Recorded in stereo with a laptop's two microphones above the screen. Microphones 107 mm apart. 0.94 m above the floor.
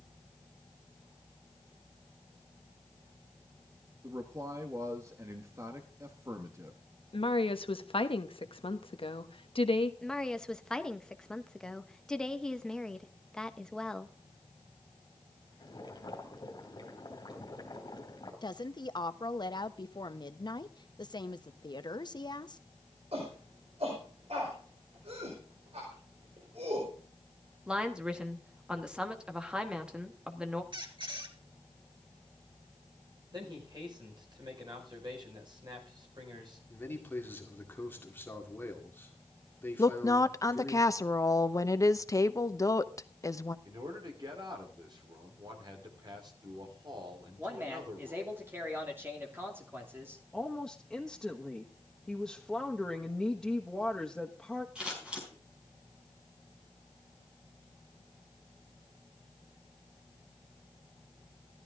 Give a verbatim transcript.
The reply was an emphatic affirmative. Marius was fighting six months ago. Today, Marius was fighting six months ago. Today he is married. That is well. Doesn't the opera let out before midnight, the same as the theaters, he asked? Lines written on the summit of a high mountain of the north. Then he hastened to make an observation that snapped Springer's. In many places on the coast of South Wales, they look not on the casserole when it is table d'hote, is one. In order to get out of this room, one had to pass through a hall and one man is able to carry on a chain of consequences. Almost instantly, he was floundering in knee-deep waters that part.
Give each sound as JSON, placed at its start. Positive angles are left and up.
{"t": 4.0, "sound": "a man speaking", "side_deg": -30, "distance_m": 1.2}
{"t": 7.1, "sound": "a woman speaking", "side_deg": 55, "distance_m": 1.0}
{"t": 10.0, "sound": "a woman speaking", "side_deg": 5, "distance_m": 0.8}
{"t": 15.6, "sound": "boiling", "side_deg": 40, "distance_m": 2.5}
{"t": 18.4, "sound": "a woman speaking", "side_deg": 40, "distance_m": 1.0}
{"t": 23.1, "sound": "a shout", "side_deg": -75, "distance_m": 4.5}
{"t": 27.7, "sound": "a woman speaking", "side_deg": -10, "distance_m": 1.2}
{"t": 30.7, "sound": "a squeak", "side_deg": -50, "distance_m": 2.5}
{"t": 33.3, "sound": "a man speaking", "side_deg": -45, "distance_m": 5.0}
{"t": 36.7, "sound": "a man speaking", "side_deg": 20, "distance_m": 2.0}
{"t": 39.8, "sound": "a woman speaking", "side_deg": 30, "distance_m": 0.8}
{"t": 43.6, "sound": "a man speaking", "side_deg": -45, "distance_m": 3.5}
{"t": 47.4, "sound": "a man speaking", "side_deg": -20, "distance_m": 2.5}
{"t": 50.3, "sound": "a woman speaking", "side_deg": 5, "distance_m": 1.2}
{"t": 54.8, "sound": "scissors", "side_deg": -10, "distance_m": 4.5}